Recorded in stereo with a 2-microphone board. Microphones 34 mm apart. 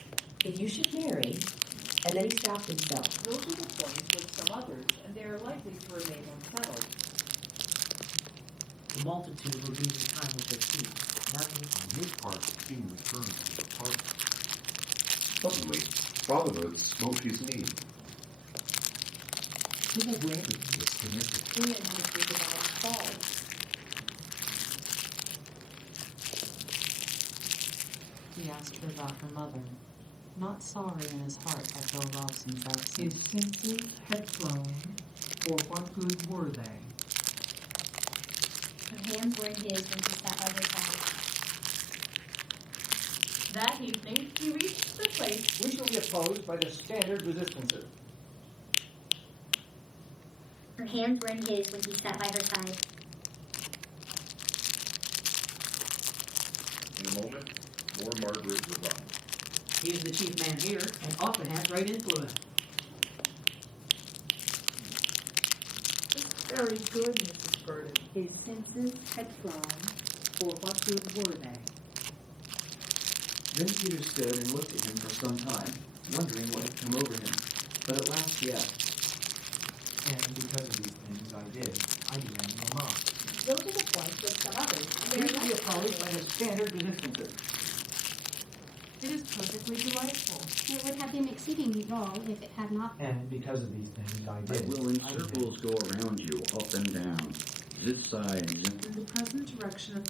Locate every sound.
0.4 s a woman speaking: 5° left (ahead or behind), 4 m
3.2 s a woman speaking: 10° left (ahead or behind), 3.5 m
8.9 s a man speaking: 5° right (ahead or behind), 2.5 m
11.7 s a man speaking: 15° left (ahead or behind), 1.1 m
15.4 s a man speaking: 35° left (ahead or behind), 2.5 m
19.9 s a man speaking: 20° right (ahead or behind), 1.3 m
21.6 s a woman speaking: 5° right (ahead or behind), 3.5 m
28.4 s a woman speaking: 20° left (ahead or behind), 1.0 m
33.0 s a woman speaking: 25° right (ahead or behind), 2 m
38.9 s a woman speaking: 5° left (ahead or behind), 4 m
43.5 s a woman speaking: 50° left (ahead or behind), 2 m
45.6 s a man speaking: 15° left (ahead or behind), 3.5 m
50.8 s a woman speaking: 40° left (ahead or behind), 1.9 m
57.0 s a man speaking: 15° left (ahead or behind), 3 m
59.8 s a man speaking: 5° right (ahead or behind), 1.6 m
66.1 s a woman speaking: 55° left (ahead or behind), 2 m
68.1 s a woman speaking: 55° right (ahead or behind), 2.5 m
73.5 s a man speaking: 20° left (ahead or behind), 3 m
80.0 s a man speaking: 5° right (ahead or behind), 1.6 m
83.4 s a woman speaking: 40° left (ahead or behind), 3 m
85.2 s a man speaking: 35° left (ahead or behind), 1.8 m
89.0 s a woman speaking: 25° left (ahead or behind), 1.0 m
90.7 s a woman speaking: 20° right (ahead or behind), 1.0 m
93.0 s a man speaking: 40° left (ahead or behind), 4 m
94.5 s a man speaking: 45° right (ahead or behind), 1.7 m
98.8 s a woman speaking: centre (ahead or behind), 1.9 m